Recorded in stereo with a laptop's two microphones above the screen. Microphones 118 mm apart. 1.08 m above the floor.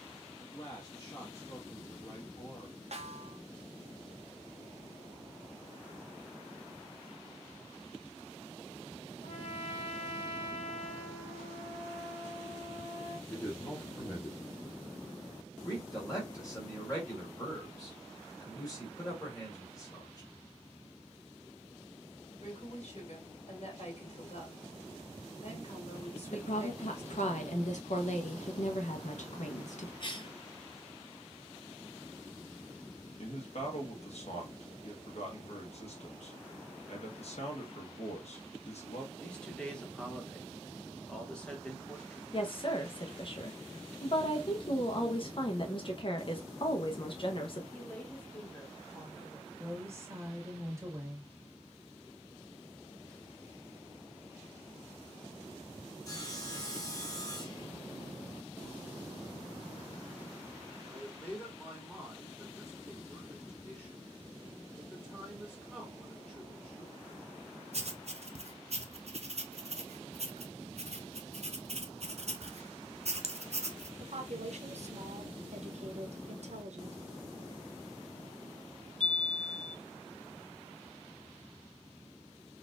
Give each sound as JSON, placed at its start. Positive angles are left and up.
{"t": 0.4, "sound": "a man speaking", "side_deg": 30, "distance_m": 0.8}
{"t": 2.9, "sound": "a snare drum", "side_deg": -65, "distance_m": 0.6}
{"t": 9.2, "sound": "a trumpet", "side_deg": 60, "distance_m": 2.0}
{"t": 13.3, "sound": "a man speaking", "side_deg": 20, "distance_m": 0.9}
{"t": 15.7, "sound": "a man speaking", "side_deg": 30, "distance_m": 1.8}
{"t": 22.4, "sound": "a woman speaking", "side_deg": 60, "distance_m": 2.0}
{"t": 26.3, "sound": "a woman speaking", "side_deg": 80, "distance_m": 0.8}
{"t": 30.0, "sound": "a cough", "side_deg": 45, "distance_m": 1.3}
{"t": 33.2, "sound": "a man speaking", "side_deg": 65, "distance_m": 1.2}
{"t": 39.1, "sound": "a man speaking", "side_deg": 10, "distance_m": 1.3}
{"t": 42.3, "sound": "a woman speaking", "side_deg": 45, "distance_m": 0.7}
{"t": 47.7, "sound": "a woman speaking", "side_deg": 20, "distance_m": 2.0}
{"t": 49.6, "sound": "a woman speaking", "side_deg": -20, "distance_m": 1.6}
{"t": 56.0, "sound": "sawing", "side_deg": 30, "distance_m": 1.0}
{"t": 60.9, "sound": "a man speaking", "side_deg": 0, "distance_m": 1.6}
{"t": 67.7, "sound": "writing", "side_deg": -65, "distance_m": 0.6}
{"t": 74.0, "sound": "a woman speaking", "side_deg": -65, "distance_m": 0.7}
{"t": 79.0, "sound": "a chime", "side_deg": 75, "distance_m": 1.2}